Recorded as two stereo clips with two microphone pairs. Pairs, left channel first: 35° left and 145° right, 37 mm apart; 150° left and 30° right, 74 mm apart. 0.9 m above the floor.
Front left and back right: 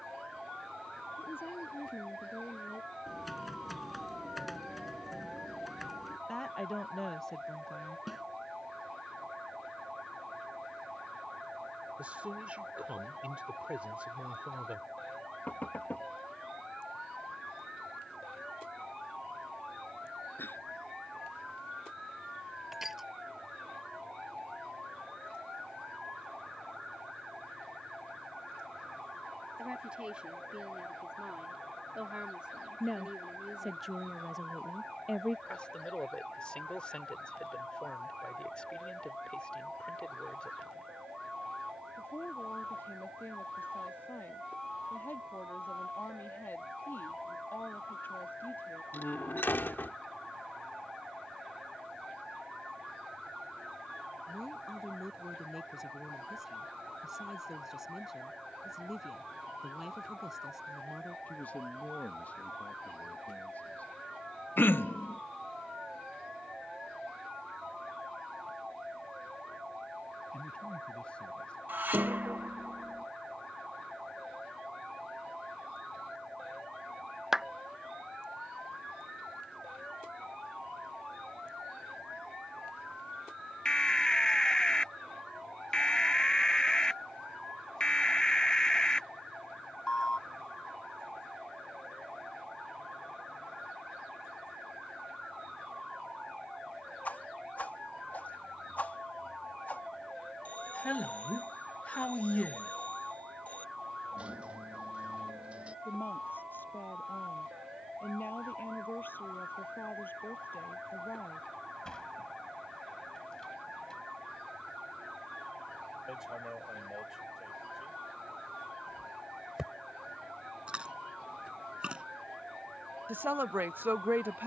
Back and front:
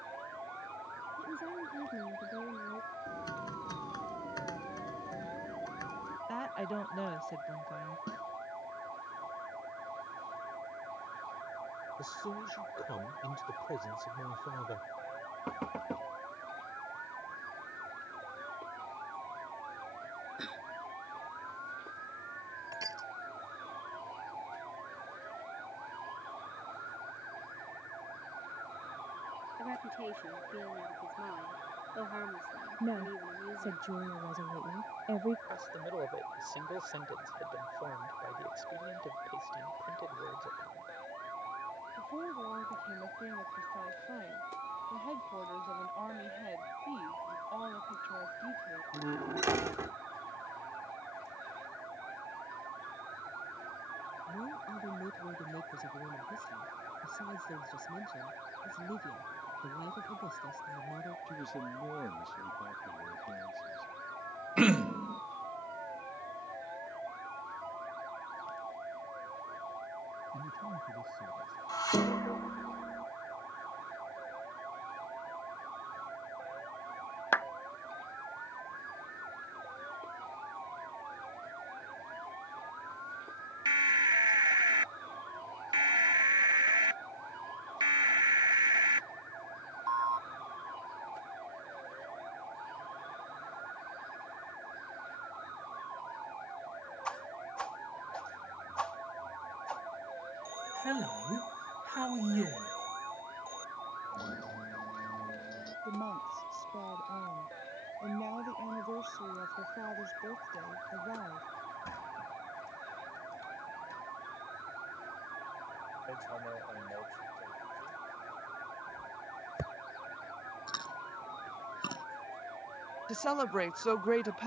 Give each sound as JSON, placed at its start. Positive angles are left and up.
{"t": 1.2, "sound": "a woman speaking", "azimuth_deg": 35}
{"t": 3.1, "sound": "typing on a keyboard", "azimuth_deg": 125}
{"t": 6.3, "sound": "a woman speaking", "azimuth_deg": 80}
{"t": 8.1, "sound": "a snare drum", "azimuth_deg": 125}
{"t": 12.0, "sound": "a man speaking", "azimuth_deg": 165}
{"t": 15.5, "sound": "knocking", "azimuth_deg": 50}
{"t": 20.4, "sound": "a cough", "azimuth_deg": 50}
{"t": 22.7, "sound": "crushing", "azimuth_deg": -65}
{"t": 29.6, "sound": "a woman speaking", "azimuth_deg": -85}
{"t": 32.8, "sound": "a woman speaking", "azimuth_deg": -55}
{"t": 35.5, "sound": "a man speaking", "azimuth_deg": -30}
{"t": 42.0, "sound": "a woman speaking", "azimuth_deg": 35}
{"t": 48.9, "sound": "a door slam", "azimuth_deg": 15}
{"t": 54.3, "sound": "a woman speaking", "azimuth_deg": 135}
{"t": 61.3, "sound": "a man speaking", "azimuth_deg": 60}
{"t": 64.6, "sound": "throat clearing", "azimuth_deg": 50}
{"t": 70.3, "sound": "a man speaking", "azimuth_deg": -25}
{"t": 71.7, "sound": "dishes clattering", "azimuth_deg": -175}
{"t": 77.3, "sound": "a clap", "azimuth_deg": 145}
{"t": 83.7, "sound": "an alarm", "azimuth_deg": -35}
{"t": 97.0, "sound": "a whoosh", "azimuth_deg": 75}
{"t": 100.5, "sound": "a man speaking", "azimuth_deg": 15}
{"t": 104.1, "sound": "a squeak", "azimuth_deg": 155}
{"t": 105.8, "sound": "a woman speaking", "azimuth_deg": 10}
{"t": 111.8, "sound": "a sliding door", "azimuth_deg": 105}
{"t": 116.1, "sound": "hammering", "azimuth_deg": -70}
{"t": 120.7, "sound": "chewing", "azimuth_deg": 155}
{"t": 123.1, "sound": "a woman speaking", "azimuth_deg": -130}